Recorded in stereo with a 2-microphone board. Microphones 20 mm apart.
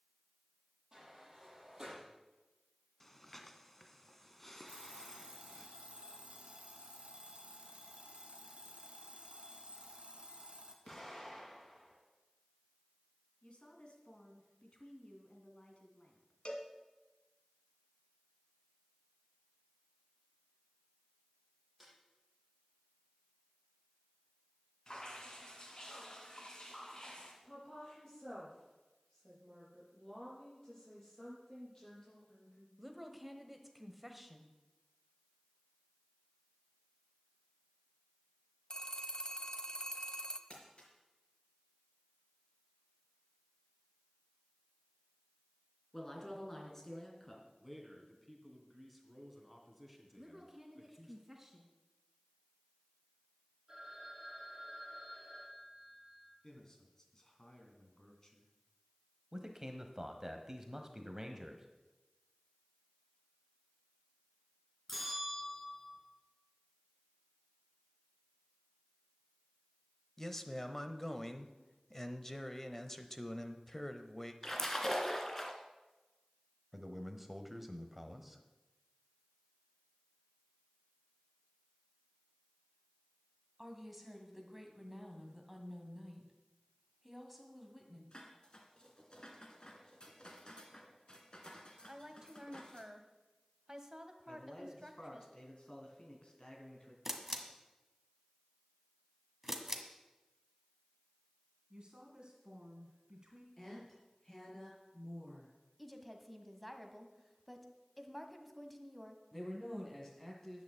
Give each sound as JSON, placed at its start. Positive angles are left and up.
{"t": 0.9, "sound": "a sliding door", "side_deg": -15, "distance_m": 7.0}
{"t": 3.0, "sound": "breathing", "side_deg": 15, "distance_m": 1.1}
{"t": 4.7, "sound": "an alarm clock", "side_deg": -55, "distance_m": 1.7}
{"t": 10.8, "sound": "an explosion", "side_deg": 15, "distance_m": 3.0}
{"t": 13.4, "sound": "a woman speaking", "side_deg": 60, "distance_m": 2.5}
{"t": 16.4, "sound": "a cowbell", "side_deg": 55, "distance_m": 1.5}
{"t": 21.8, "sound": "a snare drum", "side_deg": 5, "distance_m": 7.0}
{"t": 24.9, "sound": "dripping", "side_deg": 40, "distance_m": 2.5}
{"t": 27.4, "sound": "a woman speaking", "side_deg": 30, "distance_m": 7.0}
{"t": 32.8, "sound": "a woman speaking", "side_deg": -5, "distance_m": 1.3}
{"t": 38.7, "sound": "a phone ringing", "side_deg": 35, "distance_m": 0.7}
{"t": 40.5, "sound": "crumpling", "side_deg": 70, "distance_m": 4.0}
{"t": 45.9, "sound": "a woman speaking", "side_deg": 25, "distance_m": 3.0}
{"t": 47.6, "sound": "a man speaking", "side_deg": 0, "distance_m": 2.5}
{"t": 50.2, "sound": "a woman speaking", "side_deg": -15, "distance_m": 3.0}
{"t": 53.7, "sound": "a phone ringing", "side_deg": -25, "distance_m": 7.0}
{"t": 56.4, "sound": "a man speaking", "side_deg": 35, "distance_m": 2.5}
{"t": 59.3, "sound": "a man speaking", "side_deg": -25, "distance_m": 1.1}
{"t": 64.9, "sound": "a bell", "side_deg": 15, "distance_m": 2.5}
{"t": 70.2, "sound": "a man speaking", "side_deg": 20, "distance_m": 0.9}
{"t": 74.4, "sound": "a splash", "side_deg": 25, "distance_m": 1.7}
{"t": 76.7, "sound": "a man speaking", "side_deg": -10, "distance_m": 1.2}
{"t": 83.6, "sound": "a woman speaking", "side_deg": 0, "distance_m": 2.5}
{"t": 88.1, "sound": "dishes clattering", "side_deg": 45, "distance_m": 1.9}
{"t": 91.9, "sound": "a woman speaking", "side_deg": -35, "distance_m": 1.4}
{"t": 94.3, "sound": "a man speaking", "side_deg": 55, "distance_m": 3.0}
{"t": 97.0, "sound": "a camera shutter", "side_deg": -15, "distance_m": 1.4}
{"t": 101.7, "sound": "a woman speaking", "side_deg": -45, "distance_m": 2.5}
{"t": 103.6, "sound": "a woman speaking", "side_deg": 25, "distance_m": 5.5}
{"t": 105.8, "sound": "a woman speaking", "side_deg": 0, "distance_m": 1.5}
{"t": 109.3, "sound": "a man speaking", "side_deg": 15, "distance_m": 1.8}